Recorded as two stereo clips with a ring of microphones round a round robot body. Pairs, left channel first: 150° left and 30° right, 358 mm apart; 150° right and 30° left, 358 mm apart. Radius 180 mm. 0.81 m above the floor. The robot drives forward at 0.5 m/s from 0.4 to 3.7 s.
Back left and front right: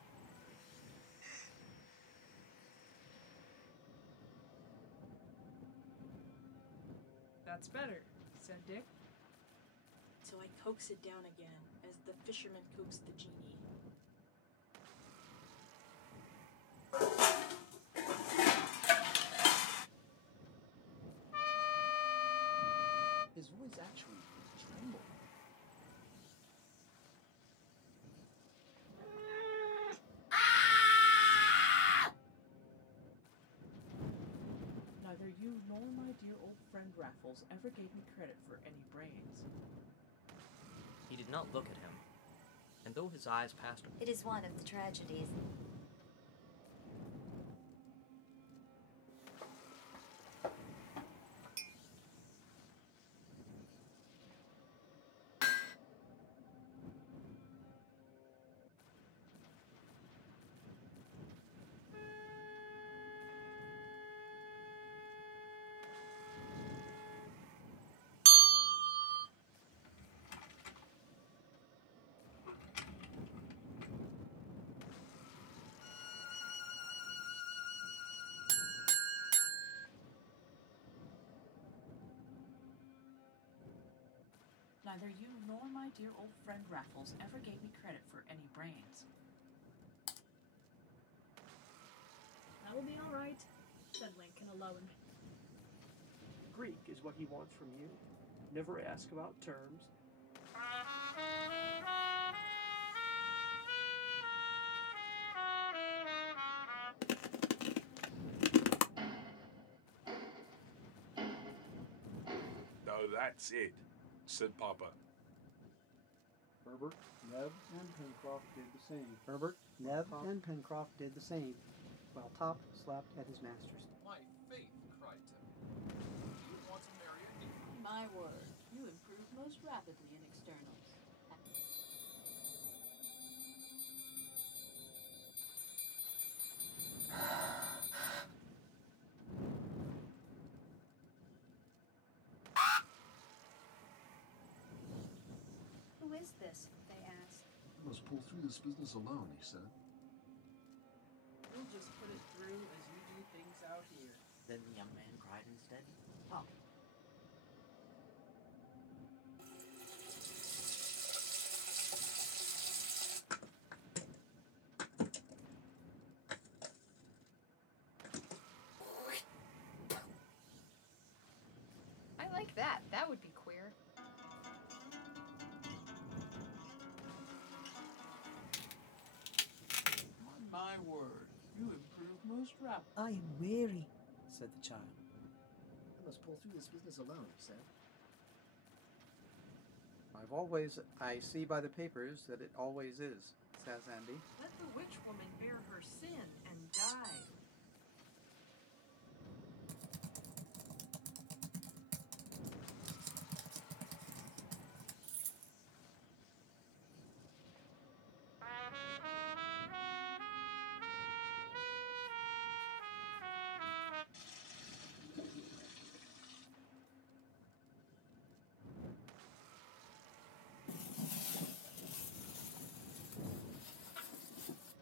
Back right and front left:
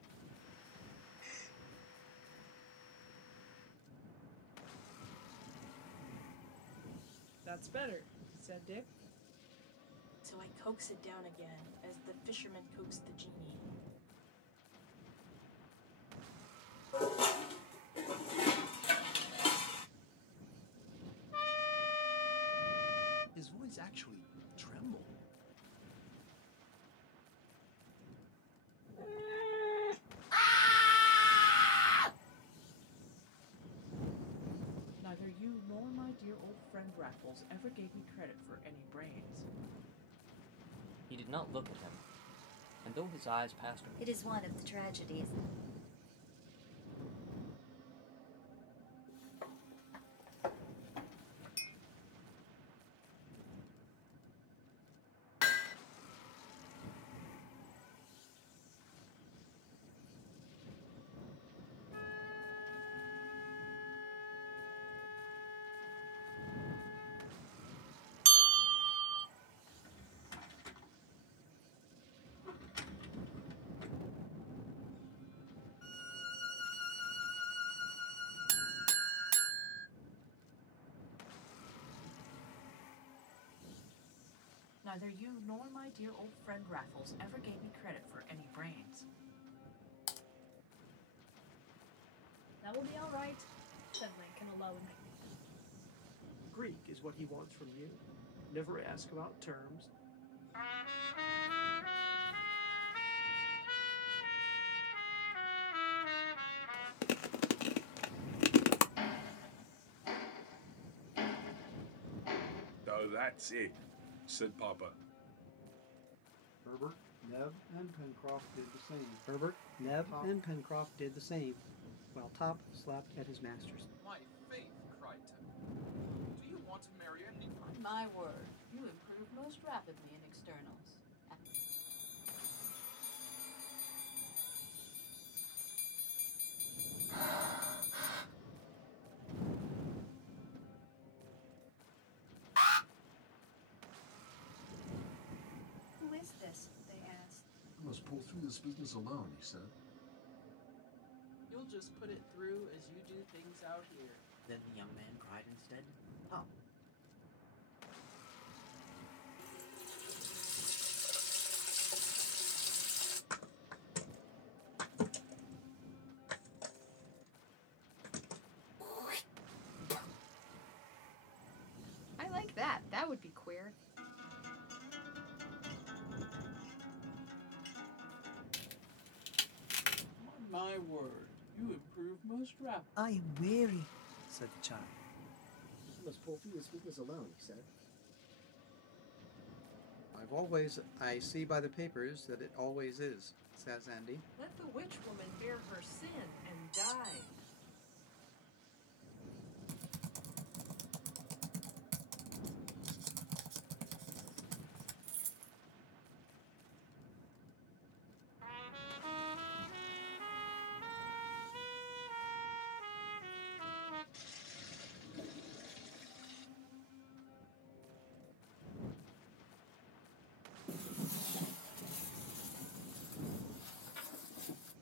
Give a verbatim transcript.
That's better, said Dick. So I coax it down again, as the fisherman coaxed the genie. His voice actually trembled. Neither you nor my dear old friend Raffles ever gave me credit for any brains. He did not look at him, and though his eyes passed over, it is one of the tragedies. Neither you nor my dear old friend Raffles ever gave me credit for any brains. That'll be all right, said Link in a low and Greek is what he wants from you. Never ask about terms. So that's it, said Papa. Herbert, Neb, and Pencroft did the same. Herbert, Neb, Top. and Pencroft did the same, while Top slapped at his masters. My faith, cried Tim. Do you want to marry a Negro? My word, you improve most rapidly in externals. Who is this? They asked. I must pull through this business alone, he said. You'll just put it through as you do things out here. Then the young man cried instead. Oh. I like that. That would be queer. My word, you improve most rapidly. I am weary, said the child. I must pull through this business alone, he said. I've always, I see by the papers that it always is, says Andy. Let the witch woman bear her sin and die.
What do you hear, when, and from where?
1.2 s a cough: 65° right, 2 m; by 1.6 s 70° right, 2 m
7.5 s a woman speaking: 95° left, 0.8 m
10.2 s a woman speaking: 175° right, 2.5 m
16.9 s dishes clattering: 135° left, 0.5 m
21.3 s a trumpet: 170° right, 2 m
23.4 s a man speaking: 105° right, 0.6 m
28.8 s a cat meowing: 75° right, 0.6 m
30.3 s a scream: 140° left, 0.6 m
35.0 s a woman speaking: straight behind, 0.8 m
41.1 s a man speaking: 105° left, 0.6 m
44.0 s a woman speaking: 145° left, 1.2 m
49.1 s footsteps: 100° right, 1.5 m; by 51.5 s 170° left, 1.5 m
51.6 s a clink: 70° right, 0.9 m
55.4 s hammering: 165° right, 0.8 m
61.9 s a flute: 115° right, 1.1 m
68.2 s a bell: 40° right, 0.7 m
69.7 s a drawer: 130° left, 1.6 m
75.8 s a violin: 165° left, 1.6 m
78.5 s a buzzer: 5° left, 0.6 m
84.8 s a woman speaking: straight behind, 2.5 m
90.1 s typing on a keyboard: 170° right, 0.5 m
92.6 s a woman speaking: 160° right, 1.2 m
93.9 s a cowbell: straight behind, 2 m
96.5 s a man speaking: 125° right, 1.5 m
100.5 s a trumpet: 175° left, 2.5 m
107.0 s chewing: 170° right, 0.6 m
109.0 s ticking: 110° right, 0.6 m
112.9 s a man speaking: 25° right, 0.7 m
116.7 s a man speaking: 140° right, 0.9 m
119.3 s a man speaking: 105° right, 0.7 m
124.0 s a man speaking: 170° right, 2.5 m
127.5 s a woman speaking: 105° right, 1.9 m
131.4 s a bell: 160° right, 0.5 m
137.1 s breathing: 55° right, 1.1 m
142.6 s an alarm: 150° left, 2 m
146.0 s a woman speaking: 165° left, 2 m
147.8 s a man speaking: 175° left, 2.5 m
151.5 s a woman speaking: 95° right, 1.4 m
154.5 s a man speaking: 155° left, 1.1 m
159.4 s a running tap: 95° right, 1.5 m
163.3 s a thud: straight behind, 2.5 m
168.8 s throat clearing: 175° left, 1.6 m
172.2 s a woman speaking: 120° left, 0.9 m
174.0 s a guitar: 160° left, 2 m
178.5 s a crack: 150° left, 1.2 m
180.2 s a woman speaking: 140° left, 1.9 m
183.0 s a man speaking: 140° right, 0.5 m
186.0 s a man speaking: 115° left, 1.2 m
190.1 s a man speaking: 110° right, 0.6 m
194.4 s a woman speaking: 175° right, 2.5 m
196.7 s a squeak: 45° right, 0.8 m
199.7 s typing on a keyboard: 10° left, 0.7 m
205.0 s keys jangling: 5° right, 0.5 m
208.4 s a trumpet: 45° right, 0.5 m
214.1 s a toilet flushing: 175° left, 2.5 m
220.7 s footsteps: 120° left, 1.4 m; by 224.7 s 175° right, 2.5 m